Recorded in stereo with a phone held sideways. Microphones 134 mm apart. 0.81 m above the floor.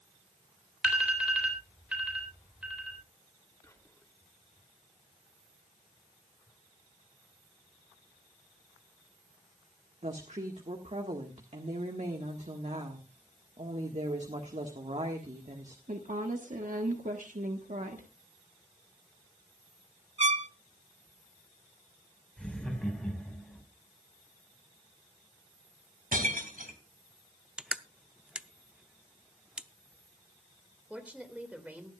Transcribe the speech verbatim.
Thus creeds were prevalent, and they remain until now, only there is much less variety than is an honest and unquestioning pride. Fortunately, the rain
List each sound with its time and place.
0.8 s an alarm: 10° right (ahead or behind), 4 m
3.6 s whispering: 20° left (ahead or behind), 3 m
10.0 s a woman speaking: 55° right (ahead or behind), 1.6 m
15.9 s a woman speaking: 70° right (ahead or behind), 1.2 m
20.2 s a trumpet: 55° right (ahead or behind), 0.8 m
22.4 s laughter: 5° left (ahead or behind), 5 m
26.1 s breaking glass: 80° right, 2 m
27.6 s crushing: 5° right (ahead or behind), 0.6 m
30.9 s a woman speaking: 10° right (ahead or behind), 2.5 m